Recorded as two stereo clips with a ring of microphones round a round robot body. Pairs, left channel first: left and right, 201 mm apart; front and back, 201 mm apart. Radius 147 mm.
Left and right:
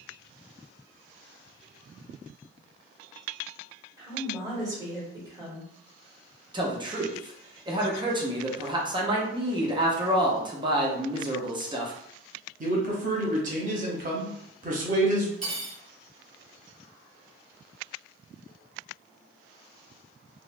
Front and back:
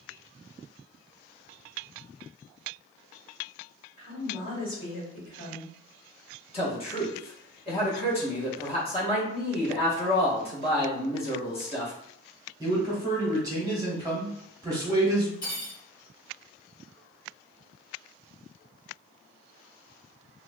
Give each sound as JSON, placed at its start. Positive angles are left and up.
{"t": 4.0, "sound": "a woman speaking", "azimuth_deg": -20, "distance_m": 2.0}
{"t": 6.5, "sound": "a man speaking", "azimuth_deg": -40, "distance_m": 0.7}
{"t": 12.6, "sound": "a man speaking", "azimuth_deg": -115, "distance_m": 0.8}
{"t": 15.4, "sound": "cutlery clinking", "azimuth_deg": -40, "distance_m": 1.5}